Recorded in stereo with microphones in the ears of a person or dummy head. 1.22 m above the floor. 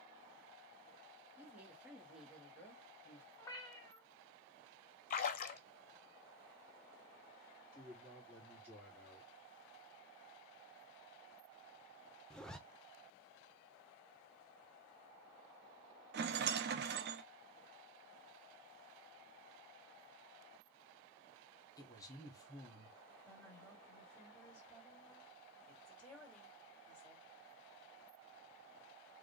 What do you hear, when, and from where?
1.4 s a woman speaking: 15° right (ahead or behind), 2 m; by 3.3 s 15° left (ahead or behind), 2.0 m
3.4 s a cat meowing: 20° left (ahead or behind), 1.5 m
5.1 s a splash: 45° left (ahead or behind), 0.5 m
7.7 s a man speaking: 5° left (ahead or behind), 2.5 m
12.3 s a zipper: centre (ahead or behind), 0.5 m
16.1 s a rattle: 55° right (ahead or behind), 0.7 m
21.8 s a man speaking: 15° left (ahead or behind), 1.5 m
23.2 s a woman speaking: 10° left (ahead or behind), 3 m
25.7 s a woman speaking: 10° left (ahead or behind), 3 m